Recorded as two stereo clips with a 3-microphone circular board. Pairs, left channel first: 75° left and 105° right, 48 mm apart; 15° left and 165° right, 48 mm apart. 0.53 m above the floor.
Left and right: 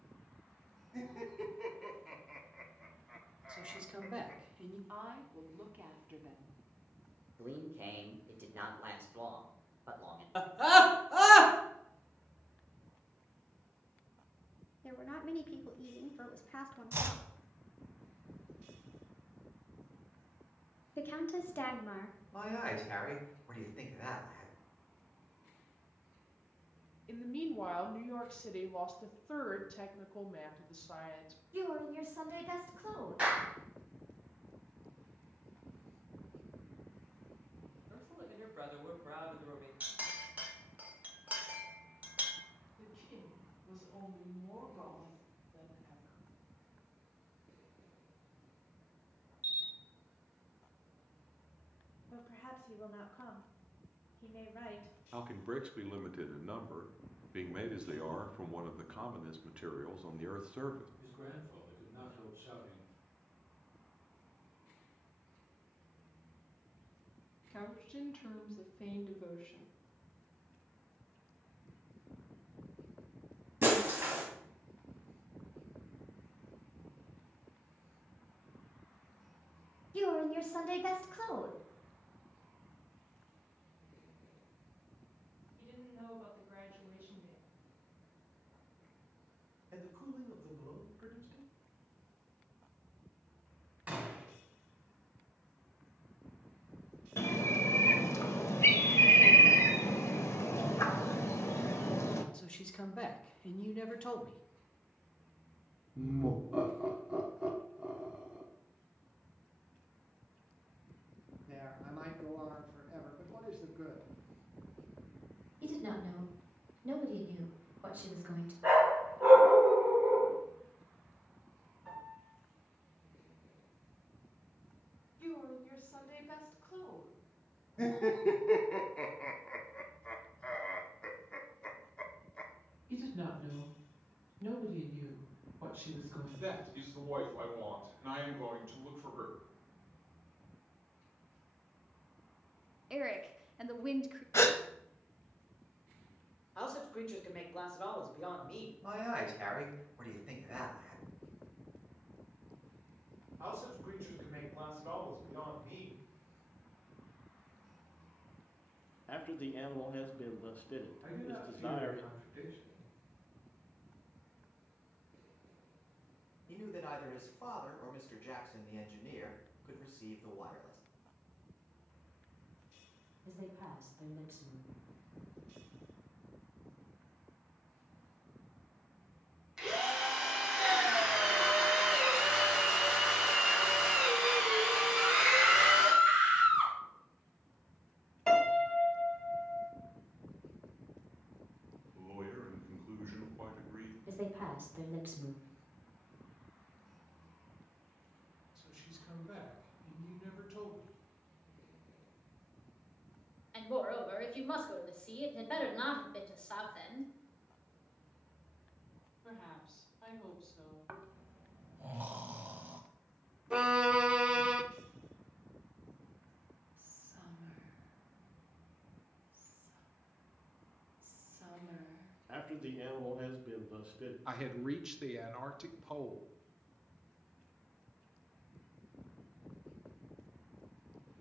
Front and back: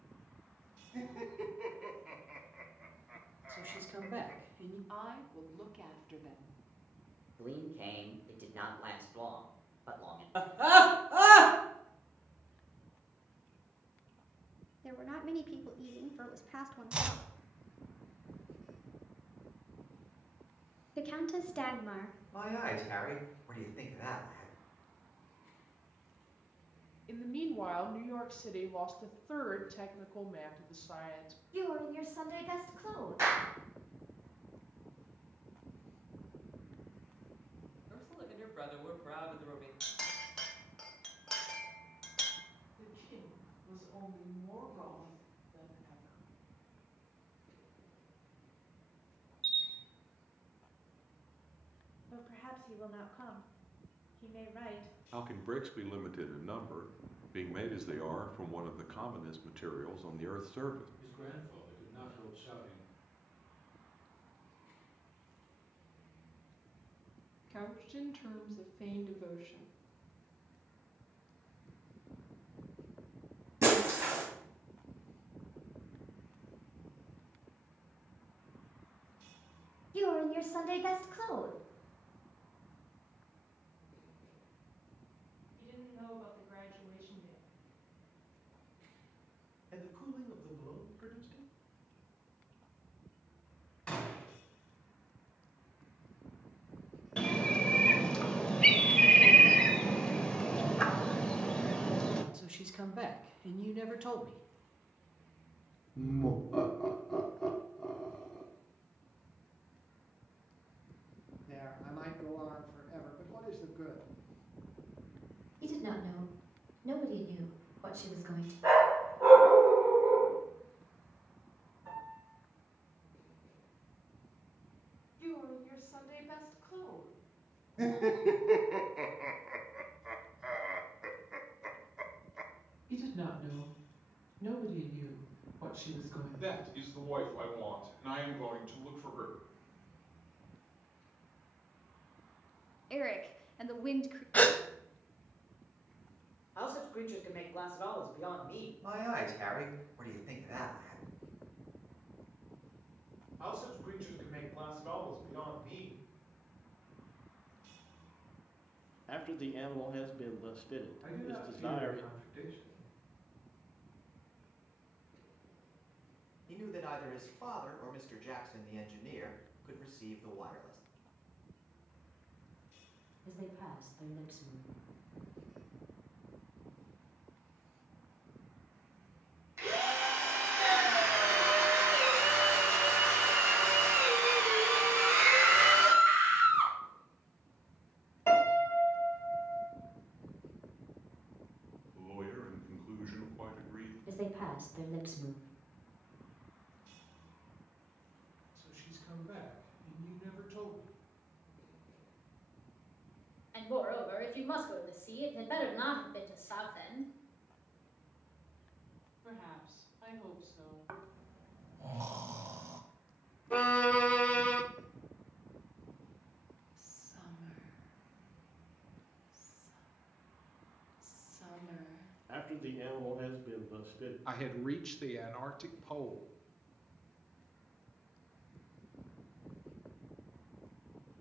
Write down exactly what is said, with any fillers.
So she's come back, and I will look after them. Gleam came. It did not last long, but long enough. There were not many people eating, for it was past one o'clock. The Countess Dagmar. My eyes, Harry. What do you think of that, lad? In the meanwhile, New York City lost a third technical man to the science. You're in your Sunday best clothes. Ursula and her brother were proud of the Roman. The king was only more Goth than ever. But perhaps he will not come. He may write. How can bricks be limited in number, being made as they are from one of the commonest materials on the Earth's surface? His grandfather could not help shouting. Couched in terms of feigned devotion. You're in your Sunday best clothes. He didn't know about the graduation day. And the cooling of the balloon produced him? So she's come back, and you never told me. There, I might go on forever, but what is the good? He did not know. Nobody knew what she was going to do. You're in your Sunday best clothes. He did not know. Nobody knew what she was going to do. That is the wife I want, and I am going to look for her. Eric and the wind creature. How such creatures can make glass at all is beyond me. My eyes, Harry. What do you think of that, lad? How such creatures can make glass at all is beyond me. After the animal has been thus fitted, I do not desire fear contradiction. He knew that either his father or Mister Jackson, the engineer, could receive the wireless. As they passed, their lips moved. The lawyer, in conclusion, quite agreed. As they passed, their lips moved. So she's come back, and you never told me. And moreover, if you must go to the sea, it had better not have been to Southend. Perhaps. I hope so. Summer. Summer. Summer. After the animal has been thus fitted. I had reached the Antarctic pole.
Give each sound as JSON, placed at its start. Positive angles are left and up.
{"t": 0.9, "sound": "laughter", "azimuth_deg": -170, "distance_m": 1.2}
{"t": 3.5, "sound": "a man speaking", "azimuth_deg": -165, "distance_m": 1.1}
{"t": 4.9, "sound": "a woman speaking", "azimuth_deg": -95, "distance_m": 1.1}
{"t": 7.4, "sound": "a man speaking", "azimuth_deg": -130, "distance_m": 1.3}
{"t": 10.3, "sound": "a scream", "azimuth_deg": 170, "distance_m": 1.3}
{"t": 14.8, "sound": "a woman speaking", "azimuth_deg": 120, "distance_m": 0.8}
{"t": 16.9, "sound": "chopping", "azimuth_deg": -100, "distance_m": 0.6}
{"t": 21.0, "sound": "a woman speaking", "azimuth_deg": 80, "distance_m": 0.9}
{"t": 22.3, "sound": "a man speaking", "azimuth_deg": 25, "distance_m": 1.6}
{"t": 27.1, "sound": "a woman speaking", "azimuth_deg": 50, "distance_m": 0.7}
{"t": 31.5, "sound": "a woman speaking", "azimuth_deg": -135, "distance_m": 1.7}
{"t": 33.2, "sound": "a clap", "azimuth_deg": -170, "distance_m": 3.5}
{"t": 37.9, "sound": "a man speaking", "azimuth_deg": -80, "distance_m": 2.0}
{"t": 39.8, "sound": "a clink", "azimuth_deg": -65, "distance_m": 1.3}
{"t": 42.8, "sound": "a woman speaking", "azimuth_deg": 160, "distance_m": 3.0}
{"t": 49.4, "sound": "a camera shutter", "azimuth_deg": -60, "distance_m": 1.6}
{"t": 52.1, "sound": "a woman speaking", "azimuth_deg": 85, "distance_m": 1.0}
{"t": 55.1, "sound": "a man speaking", "azimuth_deg": -120, "distance_m": 0.7}
{"t": 61.0, "sound": "a man speaking", "azimuth_deg": -95, "distance_m": 3.5}
{"t": 67.5, "sound": "a woman speaking", "azimuth_deg": 100, "distance_m": 1.3}
{"t": 73.6, "sound": "breaking glass", "azimuth_deg": -145, "distance_m": 2.5}
{"t": 79.9, "sound": "a woman speaking", "azimuth_deg": 45, "distance_m": 1.0}
{"t": 85.6, "sound": "a woman speaking", "azimuth_deg": -140, "distance_m": 3.0}
{"t": 89.7, "sound": "a man speaking", "azimuth_deg": -115, "distance_m": 3.0}
{"t": 93.9, "sound": "a gunshot", "azimuth_deg": -55, "distance_m": 1.9}
{"t": 97.2, "sound": "a bird", "azimuth_deg": 85, "distance_m": 0.7}
{"t": 102.3, "sound": "a man speaking", "azimuth_deg": 135, "distance_m": 0.9}
{"t": 106.0, "sound": "laughter", "azimuth_deg": -65, "distance_m": 0.9}
{"t": 111.5, "sound": "a man speaking", "azimuth_deg": -55, "distance_m": 1.0}
{"t": 115.6, "sound": "a woman speaking", "azimuth_deg": -155, "distance_m": 2.0}
{"t": 118.6, "sound": "a dog barking", "azimuth_deg": -150, "distance_m": 3.5}
{"t": 121.8, "sound": "a piano", "azimuth_deg": 160, "distance_m": 4.0}
{"t": 125.2, "sound": "a woman speaking", "azimuth_deg": 40, "distance_m": 1.6}
{"t": 127.8, "sound": "laughter", "azimuth_deg": 125, "distance_m": 0.7}
{"t": 132.9, "sound": "a woman speaking", "azimuth_deg": -140, "distance_m": 4.0}
{"t": 136.4, "sound": "a man speaking", "azimuth_deg": -105, "distance_m": 1.9}
{"t": 142.9, "sound": "a woman speaking", "azimuth_deg": -55, "distance_m": 0.7}
{"t": 144.3, "sound": "a gasp", "azimuth_deg": 70, "distance_m": 0.7}
{"t": 146.6, "sound": "a man speaking", "azimuth_deg": 5, "distance_m": 1.9}
{"t": 148.8, "sound": "a man speaking", "azimuth_deg": -175, "distance_m": 2.0}
{"t": 153.4, "sound": "a man speaking", "azimuth_deg": -110, "distance_m": 3.5}
{"t": 159.1, "sound": "a man speaking", "azimuth_deg": 70, "distance_m": 0.8}
{"t": 161.0, "sound": "a man speaking", "azimuth_deg": -120, "distance_m": 3.5}
{"t": 166.5, "sound": "a man speaking", "azimuth_deg": 95, "distance_m": 1.6}
{"t": 173.2, "sound": "a woman speaking", "azimuth_deg": -115, "distance_m": 2.5}
{"t": 179.6, "sound": "a drill", "azimuth_deg": 175, "distance_m": 2.0}
{"t": 184.9, "sound": "a scream", "azimuth_deg": 180, "distance_m": 4.0}
{"t": 188.3, "sound": "a piano", "azimuth_deg": 0, "distance_m": 1.5}
{"t": 191.9, "sound": "a man speaking", "azimuth_deg": -115, "distance_m": 1.7}
{"t": 194.1, "sound": "a woman speaking", "azimuth_deg": -130, "distance_m": 1.5}
{"t": 198.6, "sound": "a man speaking", "azimuth_deg": 175, "distance_m": 3.5}
{"t": 203.5, "sound": "a woman speaking", "azimuth_deg": 5, "distance_m": 1.8}
{"t": 209.2, "sound": "a woman speaking", "azimuth_deg": 150, "distance_m": 2.0}
{"t": 210.9, "sound": "snoring", "azimuth_deg": -150, "distance_m": 0.7}
{"t": 213.5, "sound": "a violin", "azimuth_deg": -40, "distance_m": 0.5}
{"t": 216.8, "sound": "whispering", "azimuth_deg": -95, "distance_m": 1.3}
{"t": 222.3, "sound": "a man speaking", "azimuth_deg": -160, "distance_m": 1.2}
{"t": 224.2, "sound": "a man speaking", "azimuth_deg": -55, "distance_m": 0.6}